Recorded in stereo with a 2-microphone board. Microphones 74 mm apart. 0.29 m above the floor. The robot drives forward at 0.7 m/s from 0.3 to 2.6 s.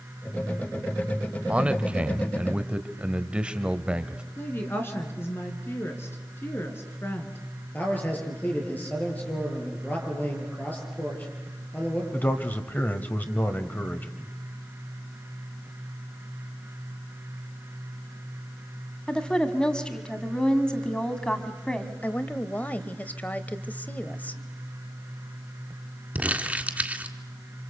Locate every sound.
1.5 s a man speaking: 15° right (ahead or behind), 1.1 m
4.4 s a woman speaking: 30° left (ahead or behind), 3.5 m
7.7 s a man speaking: 25° left (ahead or behind), 6.5 m
12.1 s a man speaking: 25° left (ahead or behind), 1.3 m
19.1 s a woman speaking: 10° left (ahead or behind), 1.9 m
22.0 s a woman speaking: 20° left (ahead or behind), 1.0 m
26.1 s crumpling: 20° right (ahead or behind), 1.8 m